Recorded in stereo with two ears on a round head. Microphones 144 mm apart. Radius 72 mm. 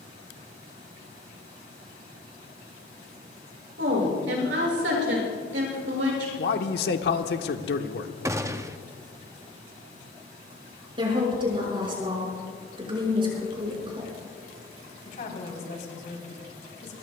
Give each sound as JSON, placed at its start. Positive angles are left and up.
{"t": 3.8, "sound": "a woman speaking", "side_deg": -90, "distance_m": 6.5}
{"t": 6.4, "sound": "a man speaking", "side_deg": 70, "distance_m": 1.1}
{"t": 8.2, "sound": "a gunshot", "side_deg": -20, "distance_m": 0.6}
{"t": 11.0, "sound": "a woman speaking", "side_deg": -35, "distance_m": 5.5}
{"t": 15.1, "sound": "a woman speaking", "side_deg": 50, "distance_m": 4.0}